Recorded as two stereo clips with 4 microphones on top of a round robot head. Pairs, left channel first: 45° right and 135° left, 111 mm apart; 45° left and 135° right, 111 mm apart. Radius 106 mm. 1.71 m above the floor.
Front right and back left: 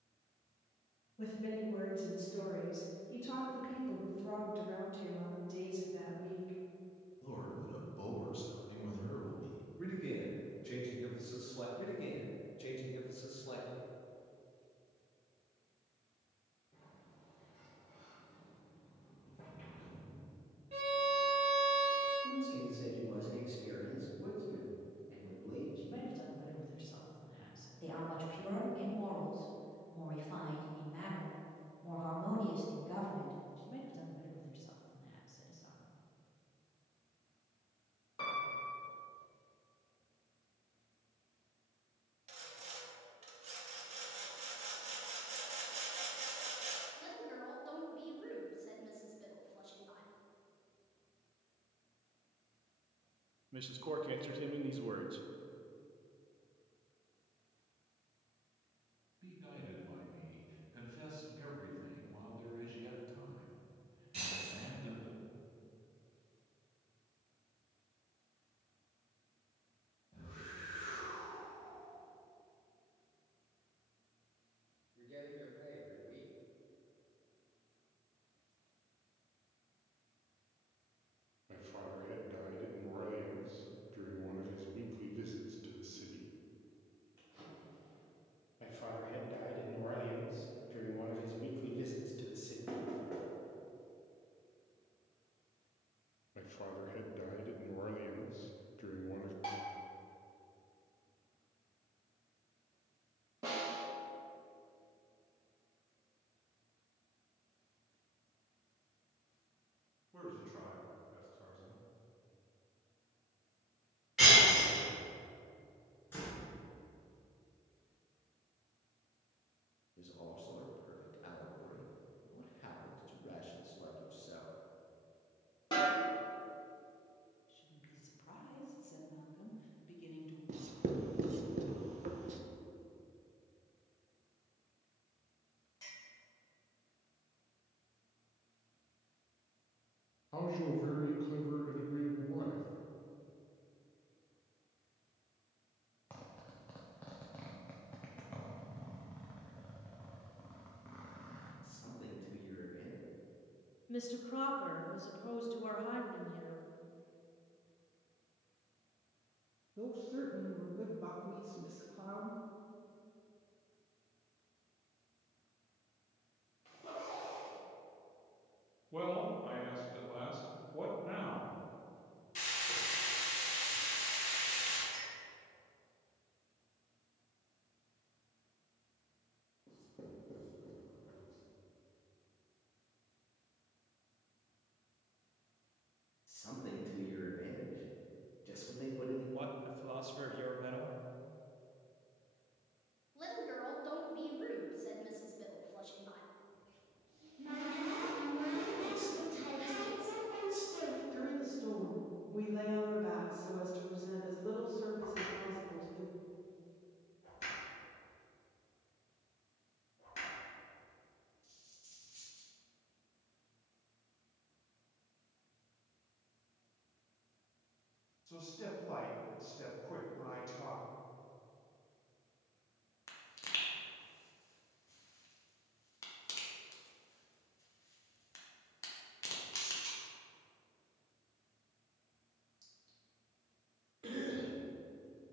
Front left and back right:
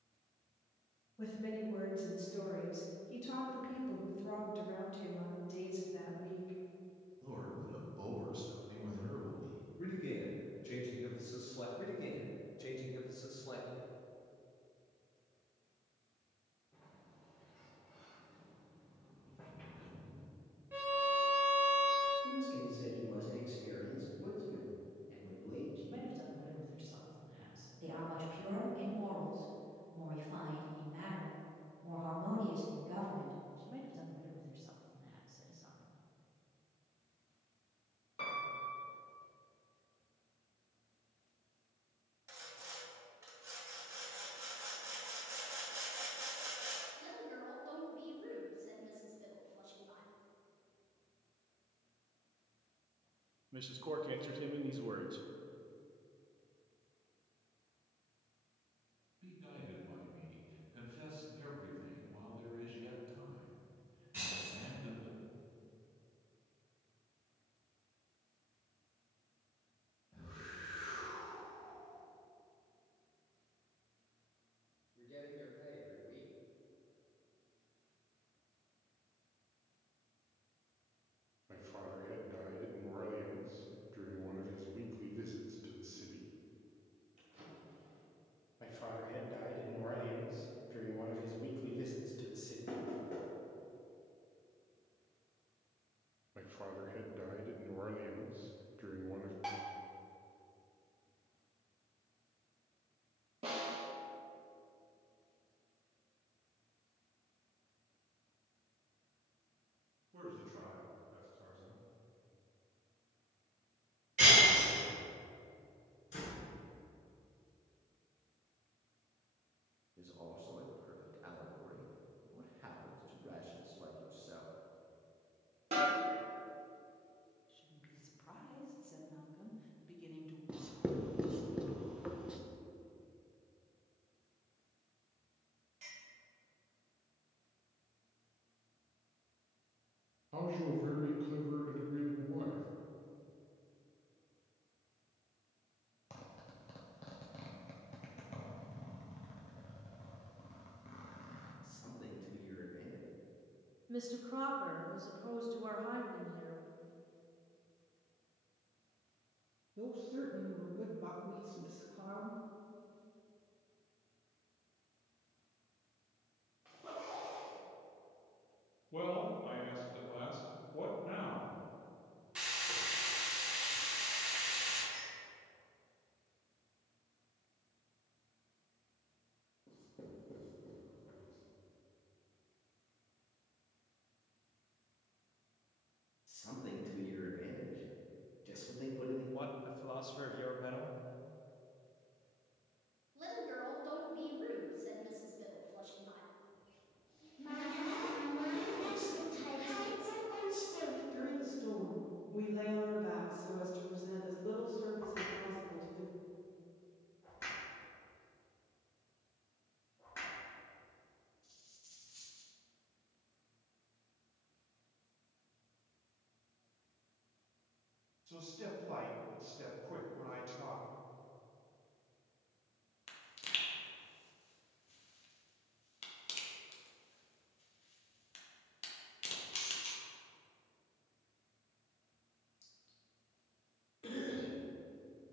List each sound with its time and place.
1.2 s a woman speaking: 15° right, 1.9 m; by 6.6 s 90° left, 2.0 m
7.2 s a man speaking: 80° right, 1.4 m
9.8 s a man speaking: 35° left, 2 m
11.8 s a man speaking: 10° right, 1.1 m
16.7 s a sliding door: 20° right, 0.9 m
20.7 s a violin: 155° left, 0.8 m
22.2 s a man speaking: 65° left, 2 m
25.8 s a man speaking: 95° right, 2 m
27.8 s a woman speaking: 125° right, 2 m
33.6 s a man speaking: 65° right, 0.7 m
38.2 s a piano: 5° left, 1.0 m
42.3 s sawing: 160° left, 0.9 m
47.0 s a woman speaking: 135° right, 1.5 m
53.5 s a man speaking: 175° left, 0.5 m
59.2 s a man speaking: 165° right, 2.0 m
64.1 s breaking glass: 160° left, 1.8 m
70.1 s a whoosh: 5° right, 1.0 m
75.0 s a man speaking: 85° left, 1.9 m
81.5 s a man speaking: 160° left, 1.0 m
87.2 s a drawer: 160° right, 2.5 m
88.6 s a man speaking: 15° right, 1.2 m
92.7 s knocking: 50° left, 1.4 m
96.3 s a man speaking: 55° right, 0.6 m
99.4 s dishes clattering: 50° right, 0.7 m
103.4 s a snare drum: 170° right, 1.3 m
110.1 s a man speaking: 145° right, 1.2 m
114.2 s breaking glass: 140° right, 1.7 m
116.1 s a door slam: 25° left, 1.3 m
120.0 s a man speaking: 65° right, 0.7 m
125.7 s a snare drum: 95° right, 2.5 m
127.5 s a woman speaking: 35° right, 1.0 m
130.5 s writing: 145° left, 0.5 m
135.8 s a clink: 105° right, 1.3 m
140.3 s a man speaking: 100° right, 0.9 m
146.1 s a zipper: 30° left, 0.5 m
151.6 s a man speaking: 5° right, 1.6 m
153.9 s a woman speaking: 70° right, 0.6 m
159.8 s a woman speaking: 160° right, 0.5 m
166.7 s a zipper: 65° right, 1.5 m
168.9 s a man speaking: 50° left, 1.2 m
172.3 s frying: 50° right, 1.6 m
174.9 s a clink: 100° right, 1.4 m
179.7 s writing: 15° left, 1.5 m
186.3 s a man speaking: 25° left, 1.3 m
189.3 s a man speaking: 100° left, 0.6 m
193.2 s a woman speaking: 130° right, 1.7 m
196.5 s a cupboard door: 100° left, 1.2 m
201.1 s a woman speaking: 55° left, 2 m
205.0 s a crack: 25° right, 1.4 m
211.4 s a dropped coin: 75° left, 1.0 m
218.3 s a man speaking: 105° right, 1.2 m
223.1 s a pop: 20° left, 0.9 m
229.5 s a camera shutter: 80° left, 1.1 m
232.6 s a clink: 75° left, 1.4 m
234.0 s a cough: 85° left, 1.6 m